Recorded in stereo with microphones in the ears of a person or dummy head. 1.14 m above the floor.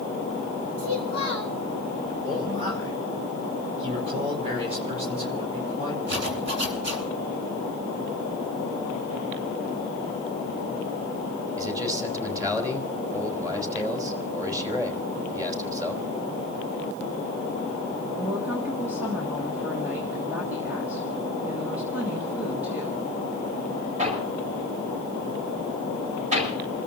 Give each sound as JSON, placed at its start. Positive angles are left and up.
{"t": 0.8, "sound": "a child speaking", "side_deg": -90, "distance_m": 5.5}
{"t": 2.2, "sound": "a man speaking", "side_deg": -30, "distance_m": 6.0}
{"t": 6.1, "sound": "a zipper", "side_deg": -60, "distance_m": 7.0}
{"t": 11.6, "sound": "a man speaking", "side_deg": -15, "distance_m": 3.5}
{"t": 18.2, "sound": "a woman speaking", "side_deg": -10, "distance_m": 1.5}
{"t": 24.0, "sound": "hammering", "side_deg": -40, "distance_m": 8.5}